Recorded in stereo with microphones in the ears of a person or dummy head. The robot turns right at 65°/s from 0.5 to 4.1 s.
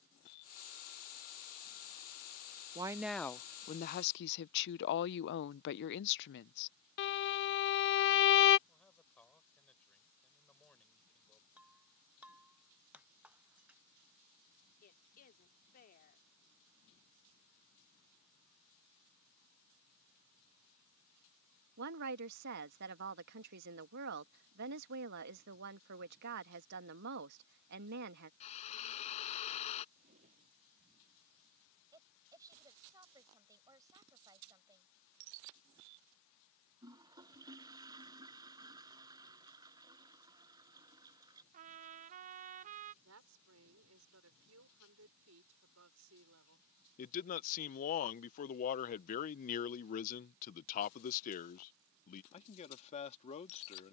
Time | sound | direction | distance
2.8 | a woman speaking | 25° right | ?
7.0 | a violin | 65° left (ahead or behind) | ?
8.7 | a man speaking | 5° left (ahead or behind) | ?
11.6 | breaking glass | 10° right (ahead or behind) | ?
14.8 | a woman speaking | 50° left (ahead or behind) | ?
21.8 | a woman speaking | 55° right (ahead or behind) | ?
28.4 | a drill | 35° left (ahead or behind) | ?
29.9 | a drawer | 45° right (ahead or behind) | ?
31.9 | a woman speaking | 20° right (ahead or behind) | ?
36.8 | a toilet flushing | 15° right (ahead or behind) | ?
41.5 | a trumpet | 40° right (ahead or behind) | ?
43.0 | a woman speaking | 70° right (ahead or behind) | ?
47.0 | a man speaking | 45° left (ahead or behind) | ?
52.3 | a man speaking | 35° left (ahead or behind) | ?